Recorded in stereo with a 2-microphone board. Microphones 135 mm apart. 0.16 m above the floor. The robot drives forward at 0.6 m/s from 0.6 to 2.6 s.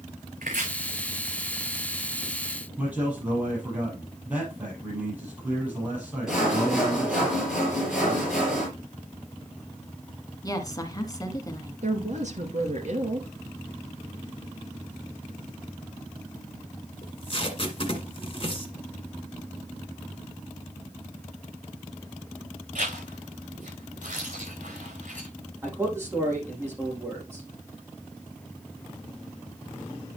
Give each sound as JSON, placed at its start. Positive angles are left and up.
{"t": 0.4, "sound": "chopping", "side_deg": -80, "distance_m": 2.5}
{"t": 2.8, "sound": "a man speaking", "side_deg": -10, "distance_m": 6.0}
{"t": 6.3, "sound": "sawing", "side_deg": -5, "distance_m": 4.5}
{"t": 10.4, "sound": "a woman speaking", "side_deg": 25, "distance_m": 1.2}
{"t": 11.8, "sound": "a woman speaking", "side_deg": -60, "distance_m": 2.0}
{"t": 17.0, "sound": "tape being pulled", "side_deg": 40, "distance_m": 1.8}
{"t": 22.8, "sound": "a zipper", "side_deg": -65, "distance_m": 6.5}
{"t": 25.6, "sound": "a man speaking", "side_deg": -20, "distance_m": 5.5}